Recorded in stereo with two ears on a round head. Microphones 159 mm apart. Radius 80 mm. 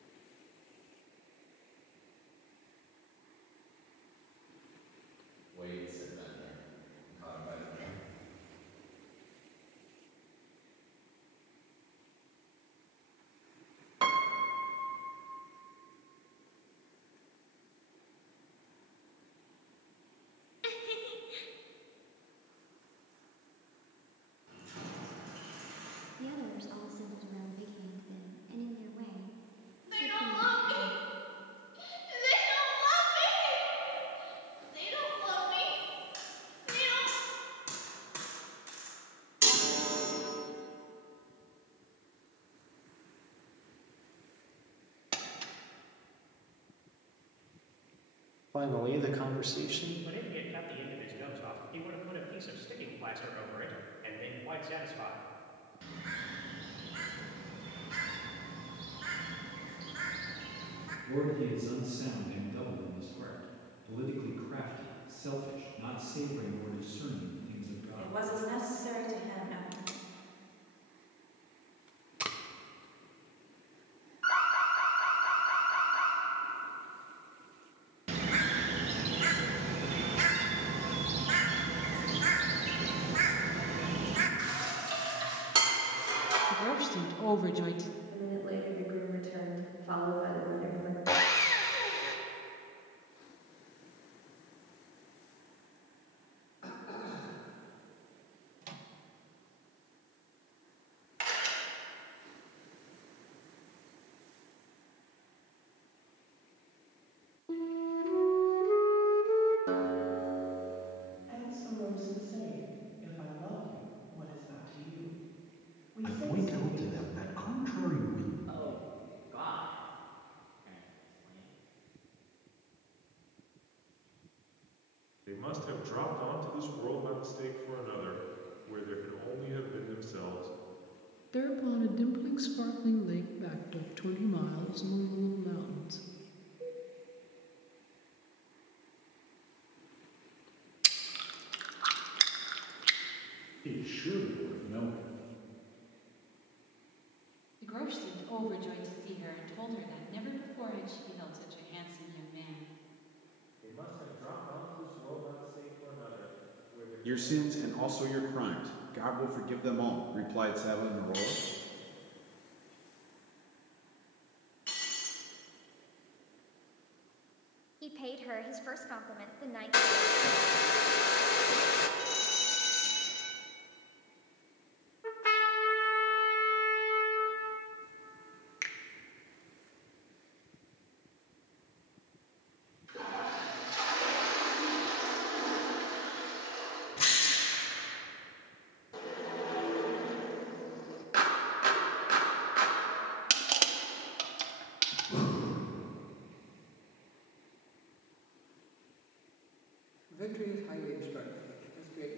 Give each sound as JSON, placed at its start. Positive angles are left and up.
{"t": 5.5, "sound": "a man speaking", "side_deg": -30, "distance_m": 2.5}
{"t": 7.7, "sound": "breathing", "side_deg": -35, "distance_m": 1.2}
{"t": 14.0, "sound": "a piano", "side_deg": -25, "distance_m": 0.8}
{"t": 20.6, "sound": "a giggle", "side_deg": 65, "distance_m": 0.6}
{"t": 24.5, "sound": "keys jangling", "side_deg": -65, "distance_m": 4.0}
{"t": 26.2, "sound": "a woman speaking", "side_deg": -60, "distance_m": 0.9}
{"t": 29.9, "sound": "crying", "side_deg": 30, "distance_m": 4.0}
{"t": 36.1, "sound": "a dropped coin", "side_deg": -15, "distance_m": 3.5}
{"t": 39.4, "sound": "a chime", "side_deg": -15, "distance_m": 1.8}
{"t": 45.1, "sound": "crumpling", "side_deg": -30, "distance_m": 0.9}
{"t": 48.5, "sound": "a man speaking", "side_deg": -25, "distance_m": 1.1}
{"t": 50.0, "sound": "a man speaking", "side_deg": -30, "distance_m": 2.0}
{"t": 55.8, "sound": "a bird", "side_deg": -75, "distance_m": 1.4}
{"t": 61.1, "sound": "a man speaking", "side_deg": -85, "distance_m": 1.6}
{"t": 68.0, "sound": "a woman speaking", "side_deg": -55, "distance_m": 3.0}
{"t": 69.7, "sound": "tape being pulled", "side_deg": -10, "distance_m": 0.6}
{"t": 74.2, "sound": "an alarm", "side_deg": 10, "distance_m": 2.0}
{"t": 78.1, "sound": "a bird", "side_deg": -40, "distance_m": 0.9}
{"t": 84.4, "sound": "dishes clattering", "side_deg": -30, "distance_m": 3.0}
{"t": 86.5, "sound": "a woman speaking", "side_deg": 20, "distance_m": 0.7}
{"t": 88.1, "sound": "a woman speaking", "side_deg": -85, "distance_m": 3.5}
{"t": 91.1, "sound": "sawing", "side_deg": 20, "distance_m": 0.7}
{"t": 96.6, "sound": "throat clearing", "side_deg": 40, "distance_m": 1.9}
{"t": 98.6, "sound": "a microwave", "side_deg": -45, "distance_m": 0.7}
{"t": 101.2, "sound": "a camera shutter", "side_deg": -45, "distance_m": 2.0}
{"t": 107.5, "sound": "a flute", "side_deg": 25, "distance_m": 1.0}
{"t": 109.7, "sound": "a guitar", "side_deg": -15, "distance_m": 1.1}
{"t": 111.3, "sound": "a woman speaking", "side_deg": -10, "distance_m": 3.5}
{"t": 116.0, "sound": "a man speaking", "side_deg": 10, "distance_m": 2.5}
{"t": 118.5, "sound": "a man speaking", "side_deg": -55, "distance_m": 1.1}
{"t": 125.3, "sound": "a man speaking", "side_deg": -80, "distance_m": 1.8}
{"t": 131.3, "sound": "a woman speaking", "side_deg": 60, "distance_m": 0.8}
{"t": 136.6, "sound": "a cowbell", "side_deg": -35, "distance_m": 2.5}
{"t": 140.8, "sound": "chewing", "side_deg": -60, "distance_m": 0.5}
{"t": 143.6, "sound": "a man speaking", "side_deg": 0, "distance_m": 2.5}
{"t": 147.6, "sound": "a woman speaking", "side_deg": 25, "distance_m": 1.7}
{"t": 153.6, "sound": "a man speaking", "side_deg": -15, "distance_m": 2.5}
{"t": 157.0, "sound": "a man speaking", "side_deg": -70, "distance_m": 0.6}
{"t": 161.1, "sound": "cutlery clinking", "side_deg": 10, "distance_m": 1.5}
{"t": 167.8, "sound": "a woman speaking", "side_deg": 0, "distance_m": 0.8}
{"t": 169.7, "sound": "a hair dryer", "side_deg": 60, "distance_m": 0.6}
{"t": 172.0, "sound": "a bell", "side_deg": 35, "distance_m": 2.0}
{"t": 175.0, "sound": "a trumpet", "side_deg": 15, "distance_m": 1.2}
{"t": 178.6, "sound": "a finger snap", "side_deg": 15, "distance_m": 0.6}
{"t": 182.9, "sound": "a toilet flushing", "side_deg": -20, "distance_m": 2.5}
{"t": 187.0, "sound": "a drill", "side_deg": 35, "distance_m": 1.3}
{"t": 188.9, "sound": "a whoosh", "side_deg": 25, "distance_m": 0.8}
{"t": 191.1, "sound": "a clap", "side_deg": -50, "distance_m": 1.4}
{"t": 193.3, "sound": "crushing", "side_deg": -40, "distance_m": 0.5}
{"t": 194.9, "sound": "breathing", "side_deg": 35, "distance_m": 0.9}
{"t": 200.1, "sound": "a man speaking", "side_deg": 15, "distance_m": 1.5}